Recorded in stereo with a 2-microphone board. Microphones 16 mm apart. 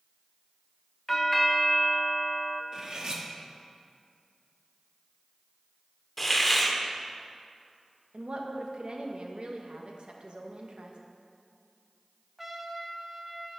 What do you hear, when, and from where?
1.1 s a doorbell: 5° left (ahead or behind), 0.7 m
2.7 s cutlery clinking: 40° right (ahead or behind), 1.0 m
6.2 s a hiss: 5° left (ahead or behind), 1.0 m
8.1 s a woman speaking: 65° right (ahead or behind), 1.2 m
12.4 s a trumpet: 15° right (ahead or behind), 1.0 m